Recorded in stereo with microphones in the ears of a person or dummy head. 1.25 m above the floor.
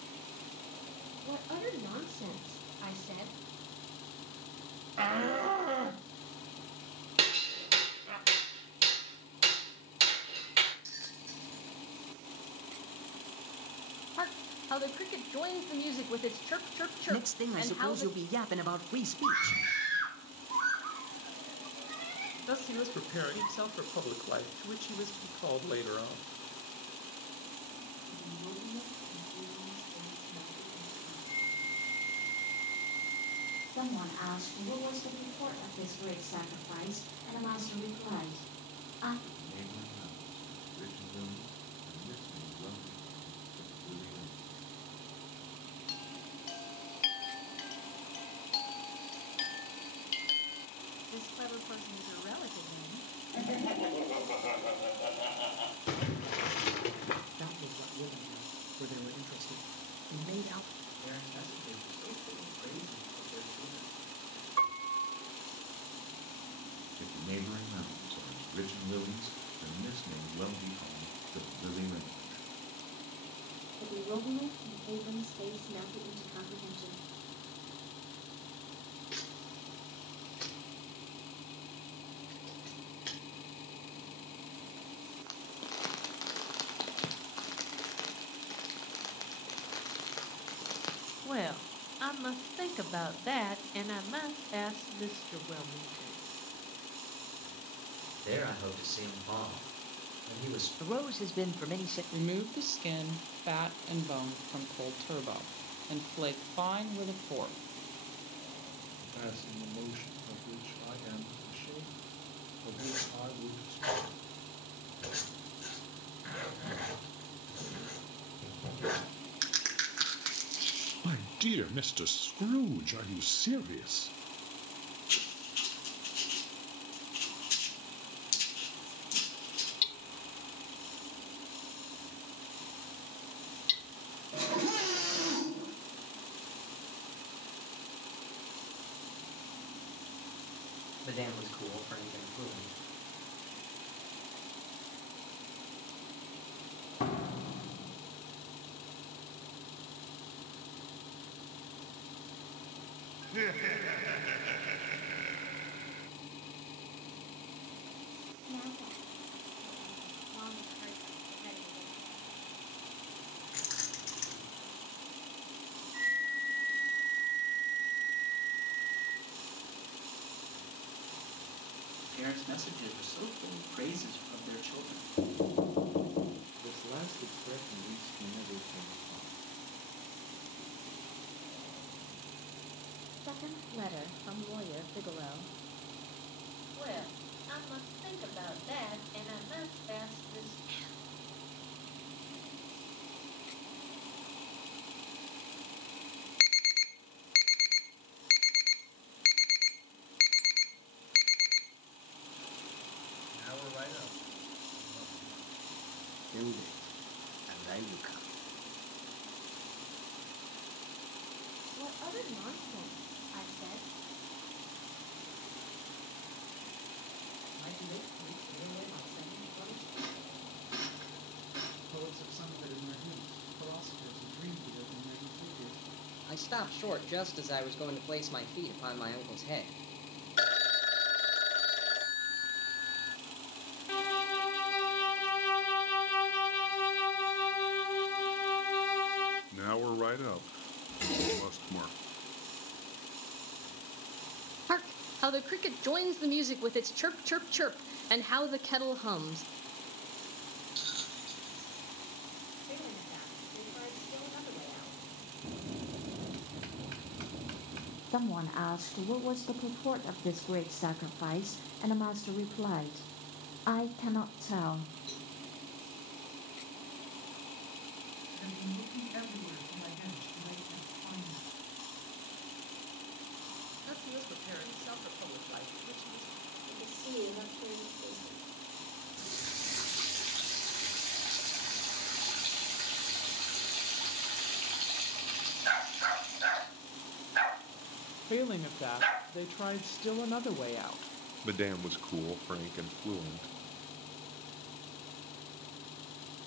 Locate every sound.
1.2 s a woman speaking: 60° right (ahead or behind), 3 m
5.0 s a shout: 35° right (ahead or behind), 0.9 m
7.2 s hammering: 45° right (ahead or behind), 1.5 m
10.8 s a bell: 10° right (ahead or behind), 0.8 m
14.2 s a woman speaking: 25° left (ahead or behind), 1.2 m
17.1 s a man speaking: 90° right, 0.9 m
19.2 s a scream: 85° right, 3.5 m
22.5 s a woman speaking: 75° left (ahead or behind), 1.3 m
28.1 s a woman speaking: 45° left (ahead or behind), 4 m
31.2 s a flute: 35° right (ahead or behind), 1.4 m
33.7 s a woman speaking: 55° left (ahead or behind), 3.5 m
39.2 s a man speaking: 20° left (ahead or behind), 3.5 m
45.9 s a chime: 45° left (ahead or behind), 1.9 m
51.1 s a woman speaking: 80° left, 1.5 m
53.3 s laughter: 55° left (ahead or behind), 3.5 m
55.9 s boiling: 40° left (ahead or behind), 1.3 m
57.4 s a man speaking: 70° right (ahead or behind), 1.2 m
60.9 s a man speaking: 25° left (ahead or behind), 5.5 m
64.6 s a piano: 80° right, 3 m
67.0 s a man speaking: 80° right, 1.8 m
73.8 s a woman speaking: 25° right (ahead or behind), 2.5 m
79.1 s a camera shutter: 5° left (ahead or behind), 5 m
85.3 s crumpling: 20° left (ahead or behind), 0.9 m
91.2 s a woman speaking: centre (ahead or behind), 1.1 m
98.2 s a man speaking: 85° right, 4 m
100.8 s a man speaking: 5° left (ahead or behind), 0.8 m
102.1 s a woman speaking: 40° right (ahead or behind), 0.9 m
109.0 s a man speaking: 50° right (ahead or behind), 1.7 m
112.8 s a zipper: 10° left (ahead or behind), 6.5 m
119.4 s a crack: 85° right, 2.5 m
121.0 s a man speaking: 25° right (ahead or behind), 0.6 m
125.1 s writing: 50° left (ahead or behind), 1.5 m
129.8 s hammering: 40° left (ahead or behind), 1.5 m
134.3 s a scream: 35° right (ahead or behind), 2.5 m
141.0 s a man speaking: 15° left (ahead or behind), 5 m
147.0 s a door slam: 45° left (ahead or behind), 1.9 m
153.2 s laughter: 30° right (ahead or behind), 0.6 m
158.5 s a woman speaking: 15° left (ahead or behind), 5.5 m
163.5 s keys jangling: 65° left (ahead or behind), 1.7 m
165.9 s a flute: 60° right (ahead or behind), 1.2 m
172.0 s a man speaking: 65° right (ahead or behind), 4 m
175.2 s knocking: 40° left (ahead or behind), 0.8 m
176.6 s a man speaking: 50° right (ahead or behind), 1.6 m
183.2 s a woman speaking: 20° right (ahead or behind), 1.1 m
186.8 s a woman speaking: 10° left (ahead or behind), 6 m
190.7 s whispering: 50° right (ahead or behind), 0.5 m
196.4 s an alarm: 70° left (ahead or behind), 0.9 m
203.3 s a man speaking: 10° left (ahead or behind), 6 m
206.3 s a man speaking: 75° right (ahead or behind), 0.8 m
211.8 s a woman speaking: 5° right (ahead or behind), 2.5 m
217.5 s a man speaking: 60° left (ahead or behind), 4 m
219.9 s a rattle: 25° right (ahead or behind), 3.5 m
221.9 s a man speaking: 65° right (ahead or behind), 2.0 m
226.3 s a man speaking: 20° left (ahead or behind), 1.4 m
230.4 s a phone ringing: 35° left (ahead or behind), 0.6 m
233.9 s a violin: 10° left (ahead or behind), 0.9 m
239.5 s a man speaking: 65° left (ahead or behind), 0.7 m
240.9 s a zipper: 10° left (ahead or behind), 1.9 m
244.7 s a woman speaking: 20° right (ahead or behind), 0.8 m
250.8 s a bell: 30° right (ahead or behind), 0.6 m
252.7 s a woman speaking: 45° left (ahead or behind), 6 m
255.4 s a bell: 25° right (ahead or behind), 0.8 m
258.1 s a woman speaking: 45° left (ahead or behind), 0.6 m
265.1 s a cowbell: 5° left (ahead or behind), 5.5 m
268.4 s a woman speaking: 75° left (ahead or behind), 3 m
273.9 s a woman speaking: 85° right, 1.9 m
276.7 s a woman speaking: 70° right (ahead or behind), 4.5 m
279.2 s a running tap: 40° right (ahead or behind), 1.9 m
285.6 s a dog barking: 70° right (ahead or behind), 4.5 m
288.3 s a woman speaking: 35° left (ahead or behind), 0.8 m
291.4 s a man speaking: 15° right (ahead or behind), 0.7 m